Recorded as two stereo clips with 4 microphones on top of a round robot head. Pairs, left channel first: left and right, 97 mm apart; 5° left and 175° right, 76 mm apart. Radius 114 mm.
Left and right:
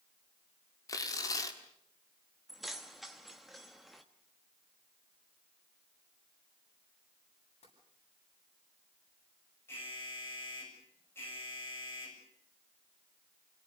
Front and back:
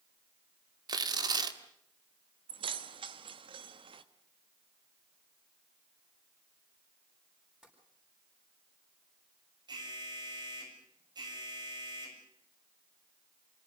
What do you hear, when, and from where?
0.9 s tearing paper: 150° left, 1.7 m
2.5 s keys jangling: straight behind, 1.1 m
7.6 s tapping: 105° left, 8.5 m
9.7 s an alarm: 160° left, 7 m